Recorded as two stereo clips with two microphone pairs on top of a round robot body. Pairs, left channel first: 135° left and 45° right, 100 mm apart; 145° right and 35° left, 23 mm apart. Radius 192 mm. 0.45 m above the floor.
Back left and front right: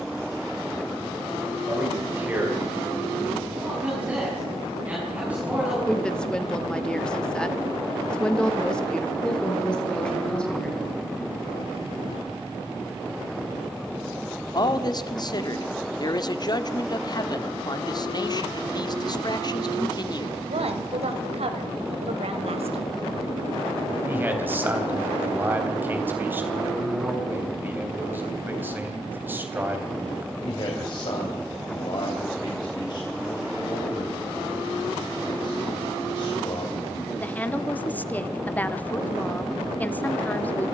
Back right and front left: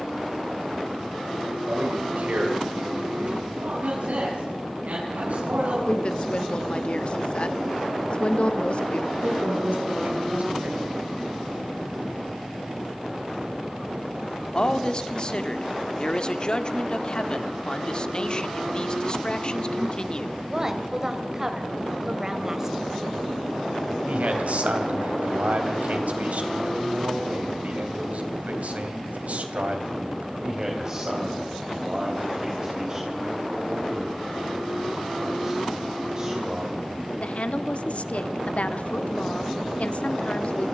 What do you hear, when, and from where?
1.7 s a man speaking: 25° left, 10 m
3.6 s a man speaking: 30° left, 7.5 m
5.9 s a woman speaking: 150° right, 1.3 m
9.2 s a woman speaking: 55° left, 8.5 m
14.5 s a man speaking: 165° left, 1.8 m
20.5 s a woman speaking: 35° right, 3 m
24.1 s a man speaking: 25° left, 3.5 m
30.4 s a man speaking: 90° left, 3.5 m
37.2 s a woman speaking: 155° right, 1.4 m